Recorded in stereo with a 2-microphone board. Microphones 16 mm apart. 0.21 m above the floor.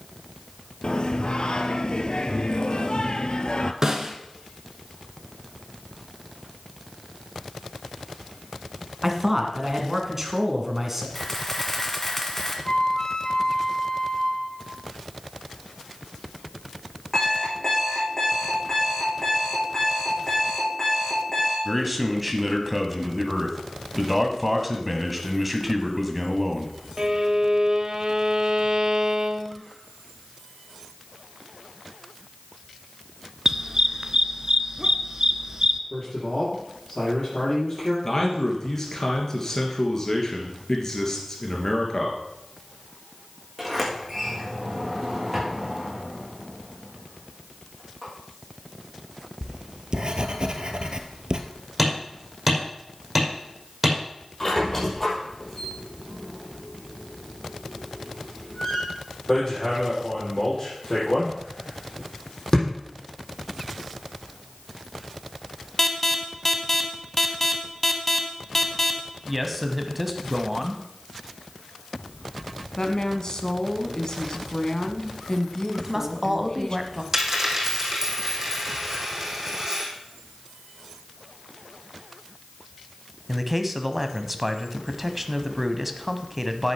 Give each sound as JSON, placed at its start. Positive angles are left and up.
{"t": 0.8, "sound": "singing", "side_deg": 60, "distance_m": 0.7}
{"t": 3.8, "sound": "a snare drum", "side_deg": -35, "distance_m": 2.0}
{"t": 9.0, "sound": "a man speaking", "side_deg": -20, "distance_m": 2.0}
{"t": 11.2, "sound": "a camera shutter", "side_deg": 20, "distance_m": 1.6}
{"t": 12.7, "sound": "a flute", "side_deg": 50, "distance_m": 0.9}
{"t": 17.1, "sound": "an alarm clock", "side_deg": 35, "distance_m": 6.5}
{"t": 21.6, "sound": "a man speaking", "side_deg": -5, "distance_m": 1.7}
{"t": 27.0, "sound": "a violin", "side_deg": -45, "distance_m": 0.7}
{"t": 33.5, "sound": "a dog barking", "side_deg": -40, "distance_m": 0.8}
{"t": 35.9, "sound": "a man speaking", "side_deg": 35, "distance_m": 7.0}
{"t": 38.0, "sound": "a man speaking", "side_deg": 30, "distance_m": 3.0}
{"t": 43.6, "sound": "a sliding door", "side_deg": 0, "distance_m": 5.5}
{"t": 49.4, "sound": "writing", "side_deg": -60, "distance_m": 1.0}
{"t": 51.8, "sound": "hammering", "side_deg": -5, "distance_m": 6.0}
{"t": 54.4, "sound": "a squeak", "side_deg": 20, "distance_m": 5.0}
{"t": 59.3, "sound": "hammering", "side_deg": 35, "distance_m": 7.0}
{"t": 65.8, "sound": "an alarm", "side_deg": 15, "distance_m": 1.4}
{"t": 69.2, "sound": "a man speaking", "side_deg": -5, "distance_m": 1.0}
{"t": 72.8, "sound": "a woman speaking", "side_deg": 40, "distance_m": 1.4}
{"t": 75.8, "sound": "a woman speaking", "side_deg": -25, "distance_m": 1.3}
{"t": 77.1, "sound": "a dropped coin", "side_deg": -20, "distance_m": 3.5}
{"t": 83.3, "sound": "a man speaking", "side_deg": -10, "distance_m": 1.0}